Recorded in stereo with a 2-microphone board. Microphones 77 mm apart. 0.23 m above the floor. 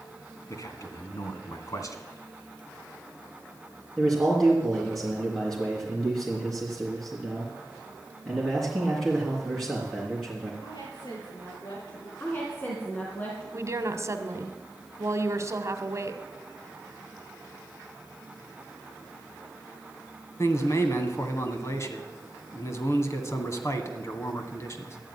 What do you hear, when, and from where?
0.5 s a man speaking: 50° left (ahead or behind), 2 m
4.0 s a man speaking: 5° left (ahead or behind), 3.5 m
10.6 s a woman speaking: 75° left (ahead or behind), 5.5 m
12.2 s a woman speaking: 25° left (ahead or behind), 2.5 m
13.5 s a woman speaking: 40° right (ahead or behind), 1.3 m
20.4 s a man speaking: 40° left (ahead or behind), 1.7 m